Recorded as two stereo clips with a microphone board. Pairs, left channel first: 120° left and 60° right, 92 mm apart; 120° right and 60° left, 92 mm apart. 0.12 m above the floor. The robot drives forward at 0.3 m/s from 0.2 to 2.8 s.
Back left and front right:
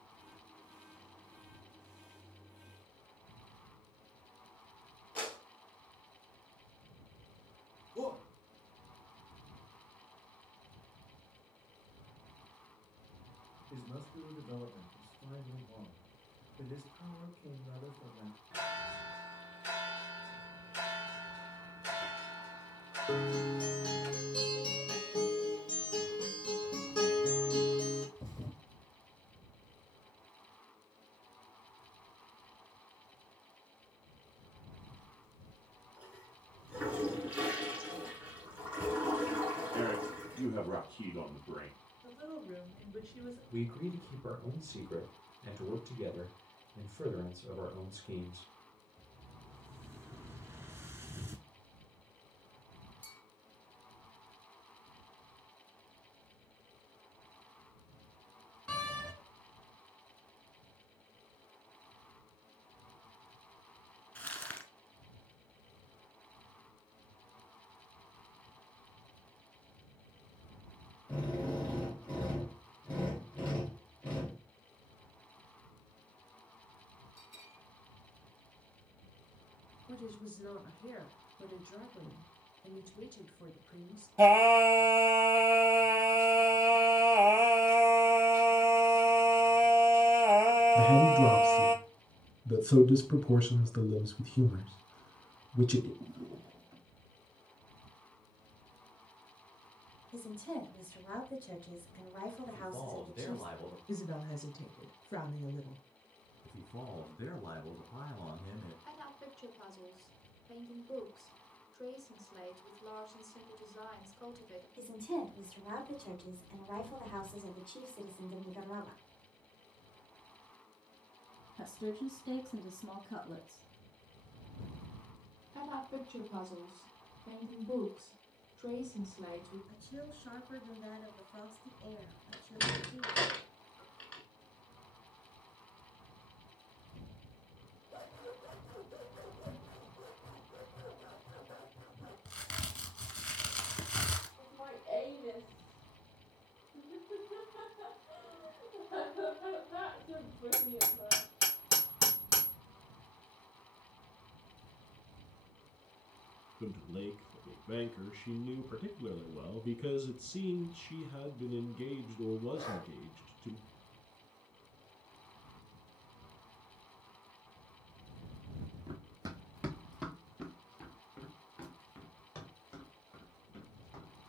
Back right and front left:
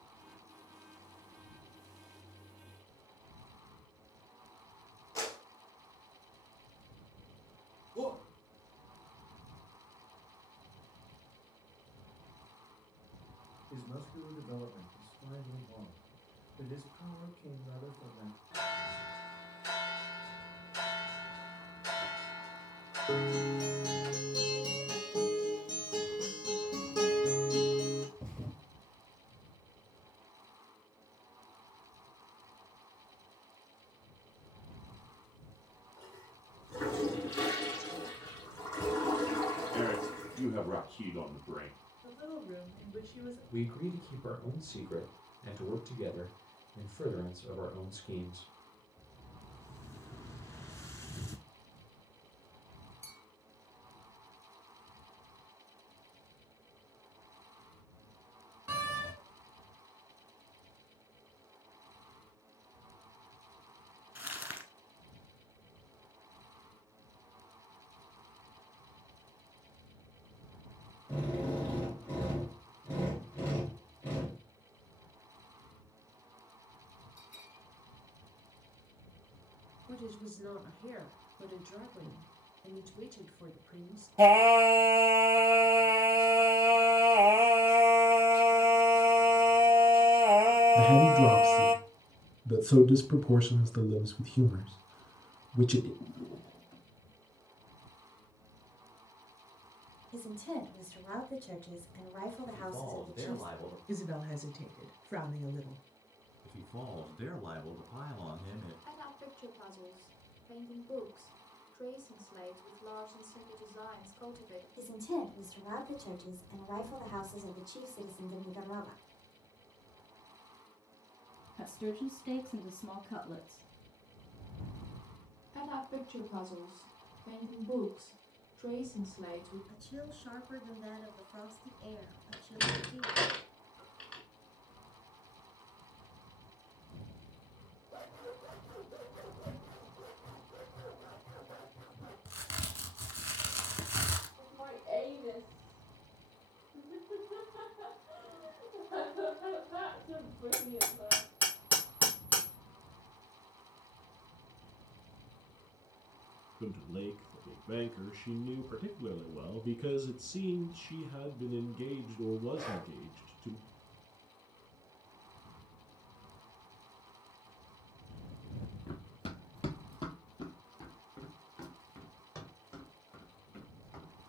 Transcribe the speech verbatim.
Bu. His muscular development was finely long, but his power came rather from that. You have Rakid on the brain. The little room in which he was... We agreed to keep our own secret and to work together in furtherance of our own schemes. But it was not a hare, but a dragon, and it waited for the prince. The head drops, but so disproportions the limbs with humors, which it His intent was to rout the churches and rifle the houses falls, of the chiefs. Liable. Isabel hesitated, frowning a little. If he falls, they're liable to pile on him if... I got picture puzzles, painting books, tracing slates with large and simple designs cultivated. His intent was to rout the churches and rifle the houses of the chief citizens of Nicaragua. Cut sturgeon steaks into small cutlets. I got picture puzzles, painting books, tracing slates with... A chill sharper than that of the frosty air, a chill of fear. Gunter Lake, the big banker, she knew particularly well because it seemed she had been engaged or was engaged to...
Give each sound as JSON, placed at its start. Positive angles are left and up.
{"t": 5.2, "sound": "a clap", "azimuth_deg": -170, "distance_m": 2.5}
{"t": 8.0, "sound": "a shout", "azimuth_deg": -110, "distance_m": 1.6}
{"t": 13.7, "sound": "a man speaking", "azimuth_deg": -80, "distance_m": 2.0}
{"t": 18.5, "sound": "a bell", "azimuth_deg": -110, "distance_m": 2.0}
{"t": 23.1, "sound": "a guitar", "azimuth_deg": -155, "distance_m": 1.9}
{"t": 28.1, "sound": "a thud", "azimuth_deg": 160, "distance_m": 0.8}
{"t": 34.8, "sound": "a toilet flushing", "azimuth_deg": -115, "distance_m": 1.4}
{"t": 39.7, "sound": "a man speaking", "azimuth_deg": 160, "distance_m": 3.0}
{"t": 42.0, "sound": "a woman speaking", "azimuth_deg": -140, "distance_m": 2.0}
{"t": 43.5, "sound": "a man speaking", "azimuth_deg": -85, "distance_m": 1.7}
{"t": 49.0, "sound": "an explosion", "azimuth_deg": -95, "distance_m": 0.6}
{"t": 53.0, "sound": "a bell", "azimuth_deg": 170, "distance_m": 1.7}
{"t": 58.7, "sound": "a door slam", "azimuth_deg": 60, "distance_m": 0.8}
{"t": 64.2, "sound": "crumpling", "azimuth_deg": 85, "distance_m": 1.0}
{"t": 71.1, "sound": "a drill", "azimuth_deg": -175, "distance_m": 2.5}
{"t": 77.2, "sound": "a bell", "azimuth_deg": -10, "distance_m": 1.2}
{"t": 79.9, "sound": "a woman speaking", "azimuth_deg": 180, "distance_m": 1.3}
{"t": 84.2, "sound": "singing", "azimuth_deg": 0, "distance_m": 0.7}
{"t": 90.8, "sound": "a man speaking", "azimuth_deg": 175, "distance_m": 1.3}
{"t": 96.0, "sound": "a drawer", "azimuth_deg": -85, "distance_m": 0.6}
{"t": 100.1, "sound": "a woman speaking", "azimuth_deg": 180, "distance_m": 1.6}
{"t": 102.5, "sound": "a man speaking", "azimuth_deg": -170, "distance_m": 2.0}
{"t": 103.9, "sound": "a woman speaking", "azimuth_deg": 155, "distance_m": 1.9}
{"t": 106.4, "sound": "a man speaking", "azimuth_deg": 155, "distance_m": 1.5}
{"t": 108.8, "sound": "a woman speaking", "azimuth_deg": -150, "distance_m": 1.1}
{"t": 114.8, "sound": "a woman speaking", "azimuth_deg": -160, "distance_m": 2.5}
{"t": 121.6, "sound": "a woman speaking", "azimuth_deg": 165, "distance_m": 3.0}
{"t": 125.5, "sound": "a woman speaking", "azimuth_deg": -75, "distance_m": 2.0}
{"t": 129.7, "sound": "a woman speaking", "azimuth_deg": 160, "distance_m": 1.2}
{"t": 132.3, "sound": "a door slam", "azimuth_deg": 175, "distance_m": 1.0}
{"t": 137.9, "sound": "scissors", "azimuth_deg": -165, "distance_m": 3.0}
{"t": 142.2, "sound": "a crack", "azimuth_deg": 50, "distance_m": 0.7}
{"t": 144.4, "sound": "laughter", "azimuth_deg": 180, "distance_m": 3.0}
{"t": 150.5, "sound": "hammering", "azimuth_deg": 170, "distance_m": 3.0}
{"t": 156.6, "sound": "a man speaking", "azimuth_deg": 0, "distance_m": 1.2}
{"t": 162.6, "sound": "breathing", "azimuth_deg": 160, "distance_m": 0.7}
{"t": 168.9, "sound": "running footsteps", "azimuth_deg": -80, "distance_m": 0.6}